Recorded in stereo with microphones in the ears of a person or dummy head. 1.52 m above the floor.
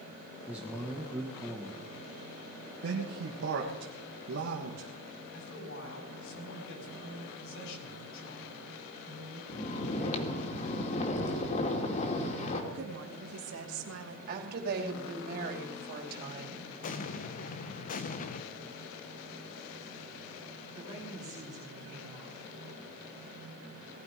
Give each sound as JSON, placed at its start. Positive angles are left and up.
{"t": 0.5, "sound": "a man speaking", "side_deg": -5, "distance_m": 1.6}
{"t": 2.8, "sound": "a man speaking", "side_deg": -65, "distance_m": 1.9}
{"t": 5.3, "sound": "a man speaking", "side_deg": 75, "distance_m": 4.5}
{"t": 9.5, "sound": "snoring", "side_deg": 40, "distance_m": 2.5}
{"t": 12.7, "sound": "a woman speaking", "side_deg": -80, "distance_m": 2.0}
{"t": 14.3, "sound": "a woman speaking", "side_deg": -55, "distance_m": 3.5}
{"t": 16.8, "sound": "an explosion", "side_deg": 45, "distance_m": 0.9}
{"t": 20.7, "sound": "a woman speaking", "side_deg": -20, "distance_m": 9.0}